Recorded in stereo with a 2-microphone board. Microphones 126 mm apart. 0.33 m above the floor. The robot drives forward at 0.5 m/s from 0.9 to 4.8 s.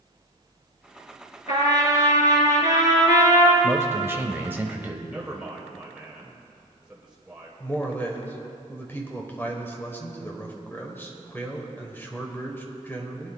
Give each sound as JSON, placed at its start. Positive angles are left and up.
{"t": 1.5, "sound": "a trumpet", "side_deg": 60, "distance_m": 2.5}
{"t": 3.6, "sound": "a man speaking", "side_deg": -20, "distance_m": 0.9}
{"t": 5.1, "sound": "a man speaking", "side_deg": -10, "distance_m": 1.5}
{"t": 7.6, "sound": "a man speaking", "side_deg": 15, "distance_m": 1.4}